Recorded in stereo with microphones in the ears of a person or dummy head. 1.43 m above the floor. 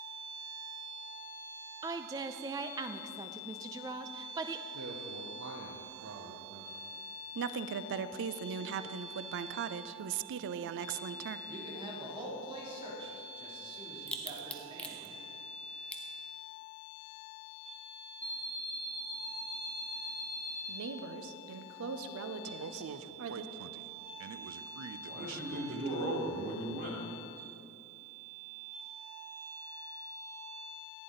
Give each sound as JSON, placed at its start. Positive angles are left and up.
{"t": 1.8, "sound": "a woman speaking", "side_deg": -20, "distance_m": 0.5}
{"t": 4.7, "sound": "a man speaking", "side_deg": -70, "distance_m": 1.3}
{"t": 7.3, "sound": "a woman speaking", "side_deg": -65, "distance_m": 0.6}
{"t": 11.5, "sound": "a man speaking", "side_deg": -25, "distance_m": 3.0}
{"t": 14.1, "sound": "a crack", "side_deg": 10, "distance_m": 0.9}
{"t": 18.2, "sound": "an alarm clock", "side_deg": 10, "distance_m": 1.5}
{"t": 20.7, "sound": "a woman speaking", "side_deg": -70, "distance_m": 0.8}
{"t": 22.5, "sound": "a man speaking", "side_deg": -70, "distance_m": 0.7}
{"t": 25.1, "sound": "a man speaking", "side_deg": -45, "distance_m": 4.0}